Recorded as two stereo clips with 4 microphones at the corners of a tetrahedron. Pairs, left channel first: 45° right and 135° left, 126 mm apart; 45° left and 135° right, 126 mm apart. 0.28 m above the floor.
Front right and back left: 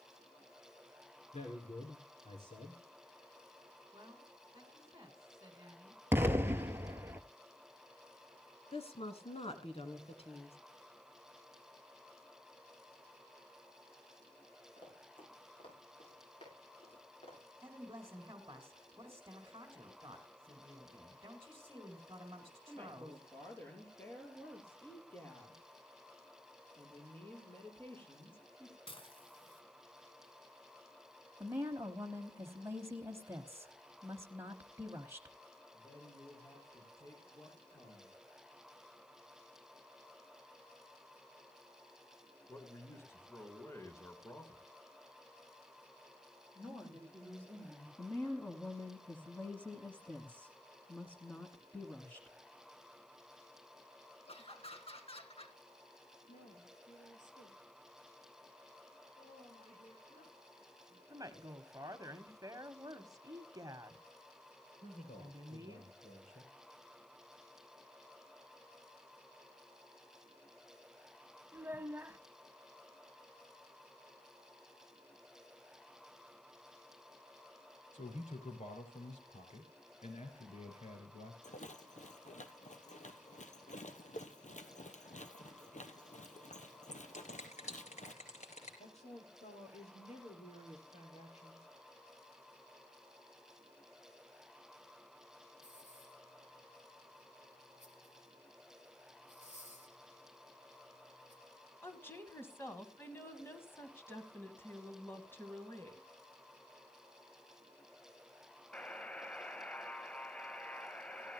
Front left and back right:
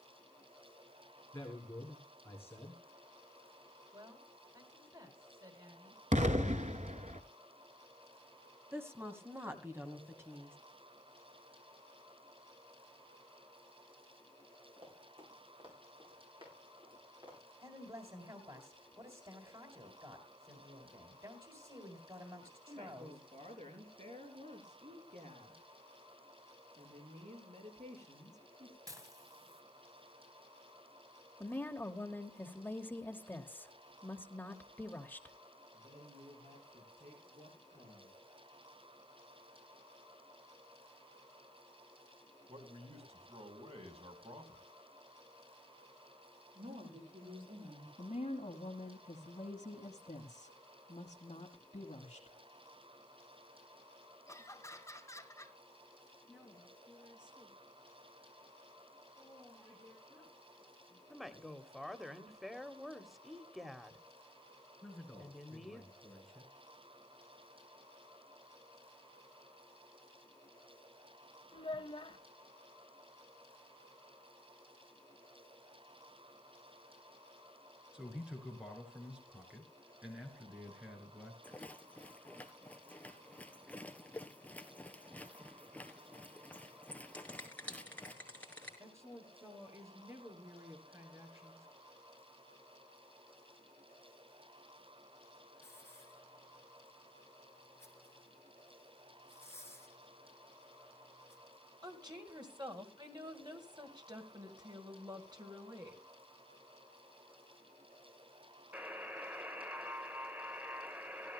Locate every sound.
1.3 s a man speaking: 30° right, 3.5 m
3.9 s a woman speaking: 165° right, 2 m
6.1 s an explosion: 150° right, 1.1 m
8.7 s a woman speaking: 65° right, 2 m
14.8 s running footsteps: 90° right, 9 m; by 17.4 s 85° right, 10 m
17.6 s a man speaking: 170° right, 2.0 m
22.7 s a woman speaking: 120° right, 5 m
28.9 s dishes clattering: 75° right, 1.5 m
31.4 s a woman speaking: 100° left, 1.1 m
35.7 s a man speaking: 110° right, 6 m
42.5 s a man speaking: 115° right, 3 m
46.5 s a woman speaking: 125° right, 8 m
48.0 s a woman speaking: 30° left, 2 m
54.3 s laughter: 20° right, 2.5 m
56.3 s a woman speaking: 50° right, 4.5 m
59.2 s a woman speaking: 60° right, 7.5 m
61.1 s a woman speaking: 135° left, 1.2 m
64.8 s a man speaking: 45° right, 5 m
71.5 s a child speaking: 70° left, 0.8 m
77.9 s a man speaking: 50° right, 5 m
81.4 s a rattle: 35° right, 1.2 m
87.1 s a finger snap: 35° right, 5 m
88.8 s a woman speaking: 65° right, 5 m
95.6 s a hiss: 25° right, 2.5 m
101.8 s a woman speaking: 105° right, 1.7 m
108.7 s a buzzer: 100° right, 0.9 m